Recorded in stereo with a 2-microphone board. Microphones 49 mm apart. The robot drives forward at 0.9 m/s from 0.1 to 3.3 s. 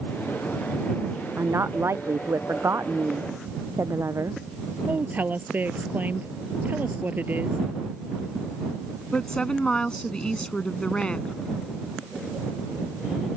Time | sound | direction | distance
1.4 | a woman speaking | 65° right (ahead or behind) | ?
4.9 | a woman speaking | 40° right (ahead or behind) | ?
9.1 | a woman speaking | 20° left (ahead or behind) | ?